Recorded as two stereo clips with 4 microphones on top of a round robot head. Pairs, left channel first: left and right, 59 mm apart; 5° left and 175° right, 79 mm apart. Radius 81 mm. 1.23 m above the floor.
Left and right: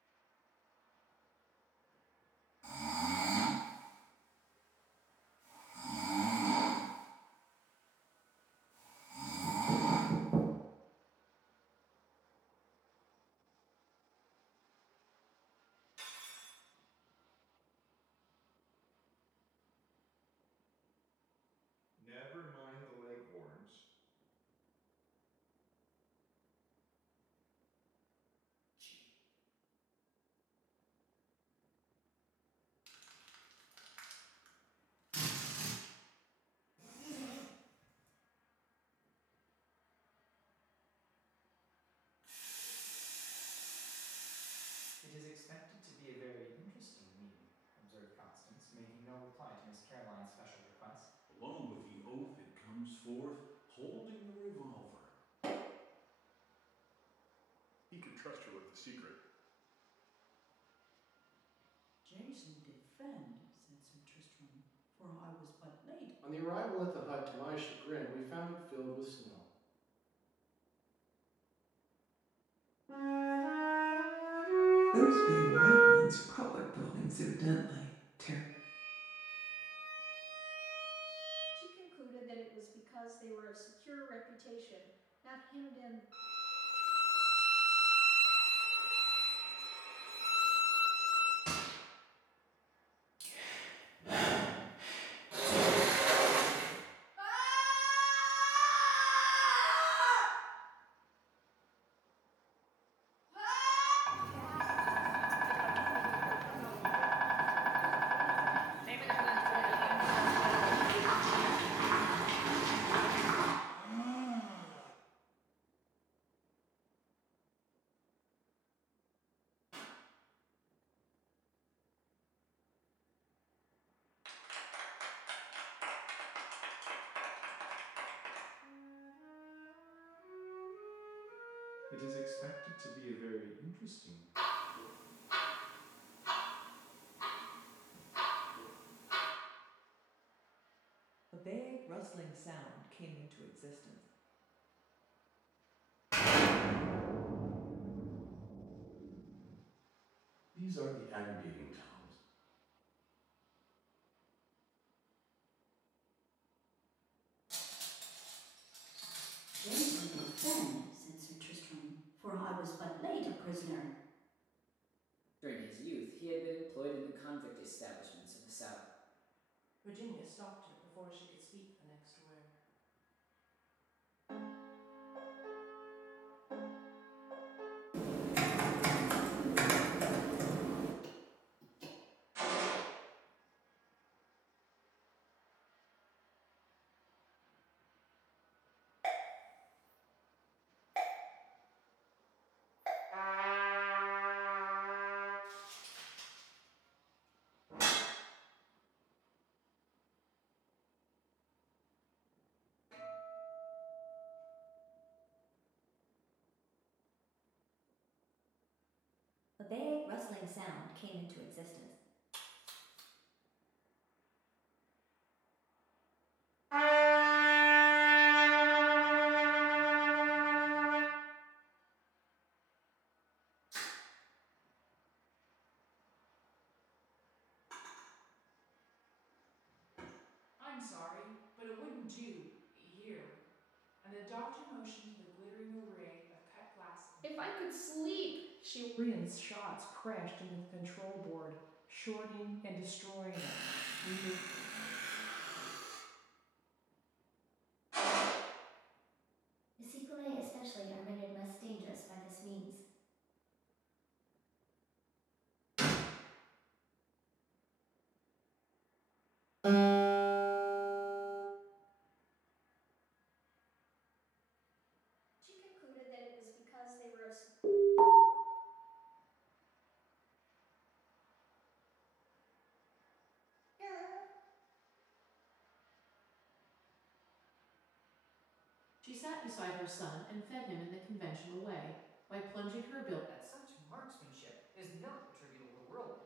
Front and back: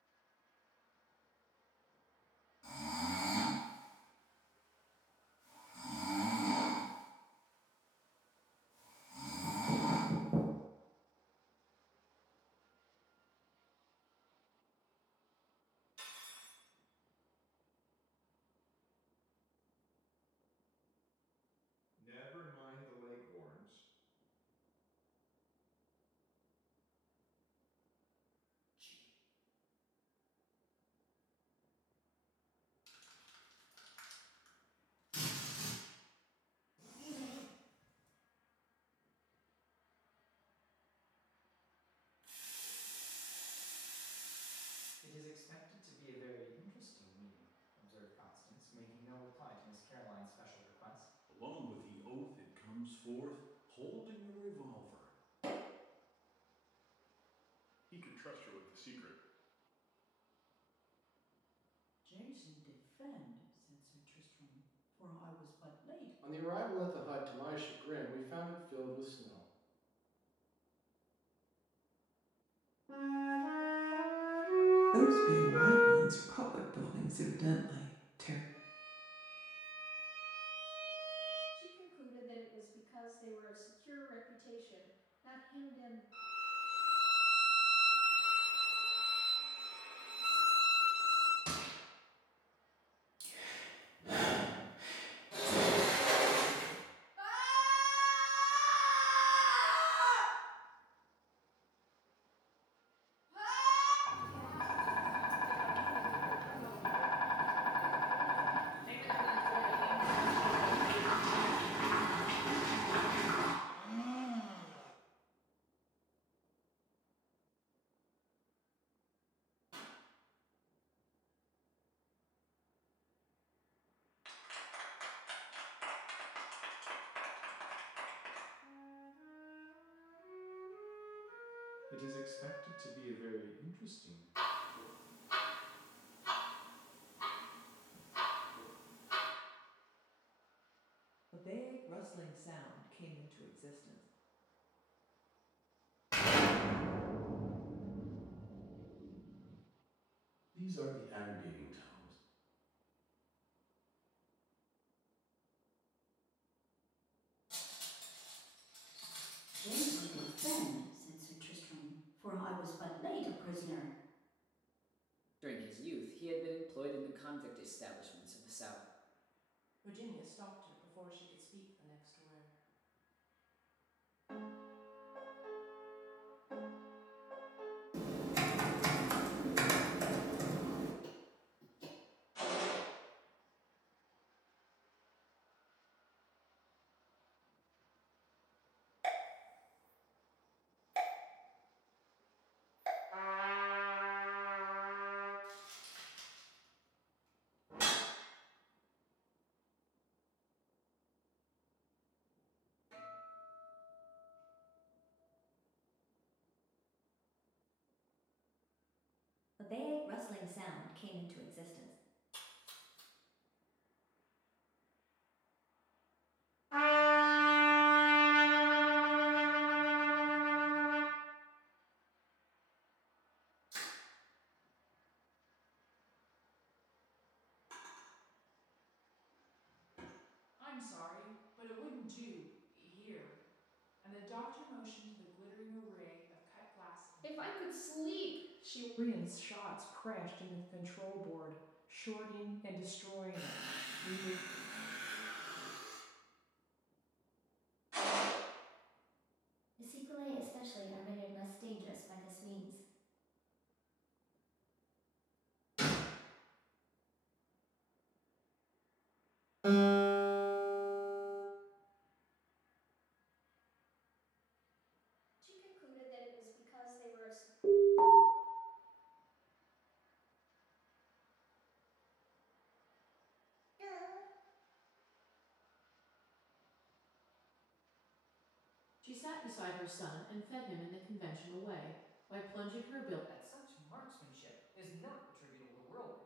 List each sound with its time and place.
2.6 s snoring: 45° left, 1.6 m
9.4 s knocking: 155° right, 0.6 m
16.0 s cutlery clinking: 155° right, 1.7 m
22.0 s a man speaking: 15° left, 1.9 m
28.8 s whispering: 95° right, 1.3 m
32.9 s crumpling: 25° right, 0.9 m
35.1 s a drill: 25° left, 1.1 m
36.8 s a zipper: 30° left, 0.6 m
42.2 s a running tap: 170° left, 0.6 m
45.0 s a man speaking: 30° left, 1.3 m
51.3 s a man speaking: 135° left, 0.8 m
55.4 s hammering: 165° left, 1.6 m
57.9 s a man speaking: 60° right, 0.7 m
62.0 s a woman speaking: straight ahead, 1.4 m
66.2 s a man speaking: 175° left, 1.1 m
72.9 s a flute: 145° right, 1.2 m
74.9 s a woman speaking: 150° left, 0.7 m
78.5 s a violin: 105° right, 0.8 m
81.5 s a woman speaking: 10° left, 1.5 m
86.1 s a violin: 30° left, 1.2 m
91.5 s a gunshot: 165° left, 0.8 m
93.2 s breathing: 170° right, 1.3 m
95.3 s a sliding door: 25° right, 0.7 m
97.2 s a shout: 145° right, 1.9 m
104.1 s tapping: straight ahead, 0.5 m
110.0 s boiling: 65° right, 0.5 m
113.6 s a blender: 75° left, 0.5 m
119.7 s a pop: 175° left, 1.8 m
124.2 s a clap: 80° right, 0.8 m
128.6 s a flute: 115° right, 1.4 m
131.9 s a man speaking: 140° right, 0.9 m
134.3 s ticking: 55° left, 0.7 m
141.3 s a woman speaking: straight ahead, 0.5 m
146.1 s an explosion: 50° left, 1.0 m
150.5 s a man speaking: 155° right, 2.0 m
157.5 s cutlery clinking: 5° right, 0.6 m
159.6 s a woman speaking: 50° right, 1.1 m
165.4 s a man speaking: 105° left, 0.6 m
169.8 s a woman speaking: straight behind, 1.4 m
174.3 s a piano: 90° right, 0.7 m
177.9 s typing on a keyboard: 145° right, 0.6 m
181.0 s ticking: 5° right, 1.7 m
182.3 s a gunshot: 50° right, 0.6 m
189.0 s a pop: 170° right, 0.5 m
193.1 s a trumpet: 145° right, 2.0 m
195.4 s crumpling: 160° left, 1.2 m
197.7 s a whoosh: 120° right, 1.4 m
202.9 s a guitar: straight behind, 1.5 m
209.6 s a woman speaking: 85° right, 0.6 m
212.3 s a splash: 15° right, 1.8 m
216.7 s a trumpet: 10° right, 1.9 m
223.7 s crushing: 175° right, 1.7 m
227.7 s a drawer: 175° left, 1.2 m
230.6 s a woman speaking: 30° left, 1.7 m
237.2 s a woman speaking: 20° right, 1.1 m
239.0 s a woman speaking: 45° left, 0.5 m
243.3 s a squeak: 100° right, 0.6 m
247.9 s a gunshot: 150° left, 0.9 m
249.8 s a woman speaking: 175° left, 1.7 m
255.8 s a door slam: 15° right, 1.0 m
259.6 s a guitar: 120° right, 1.2 m
265.4 s a woman speaking: 45° left, 1.3 m
267.6 s an alarm: 10° left, 1.3 m
273.8 s a child speaking: 175° right, 0.5 m
279.0 s a woman speaking: 15° left, 1.7 m
283.3 s a man speaking: 10° right, 2.0 m